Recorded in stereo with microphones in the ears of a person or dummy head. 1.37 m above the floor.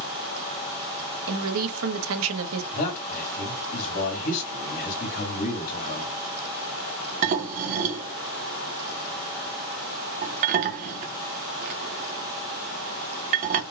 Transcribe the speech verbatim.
in relief from the tension of his... That method is why history has become real to her.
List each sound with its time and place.
1.3 s a woman speaking: 80° right, 1.1 m
2.7 s a man speaking: 50° left (ahead or behind), 1.9 m
7.2 s dishes clattering: 40° right (ahead or behind), 0.7 m